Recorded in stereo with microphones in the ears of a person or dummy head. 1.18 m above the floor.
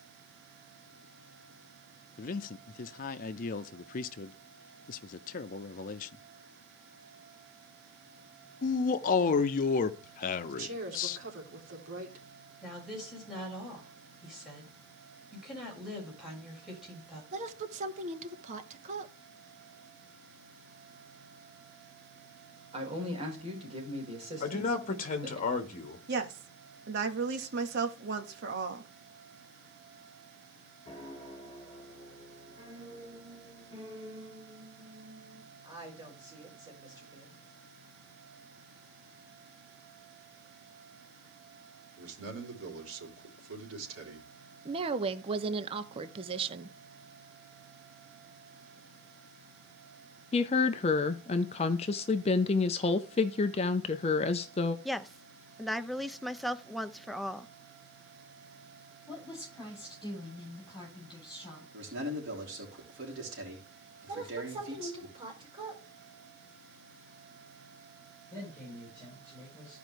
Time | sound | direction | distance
2.2 | a man speaking | 45° left (ahead or behind) | 0.8 m
8.6 | a man speaking | 45° left (ahead or behind) | 0.9 m
10.5 | a woman speaking | 75° right (ahead or behind) | 3.5 m
12.6 | a woman speaking | 5° right (ahead or behind) | 5.5 m
17.3 | a woman speaking | 45° right (ahead or behind) | 1.3 m
22.7 | a man speaking | 35° right (ahead or behind) | 4 m
24.4 | a man speaking | 40° left (ahead or behind) | 1.6 m
26.1 | a woman speaking | 60° right (ahead or behind) | 1.6 m
30.9 | a piano | 25° left (ahead or behind) | 6.5 m
35.6 | a woman speaking | 20° right (ahead or behind) | 5.5 m
42.0 | a man speaking | 80° right | 3.5 m
44.6 | a woman speaking | 35° right (ahead or behind) | 0.7 m
50.3 | a woman speaking | 25° left (ahead or behind) | 0.7 m
54.9 | a woman speaking | centre (ahead or behind) | 0.7 m
59.1 | a woman speaking | 20° left (ahead or behind) | 8.5 m
61.7 | a man speaking | 65° right (ahead or behind) | 3.5 m
64.1 | a woman speaking | 25° right (ahead or behind) | 5 m
68.3 | a man speaking | 10° left (ahead or behind) | 8.5 m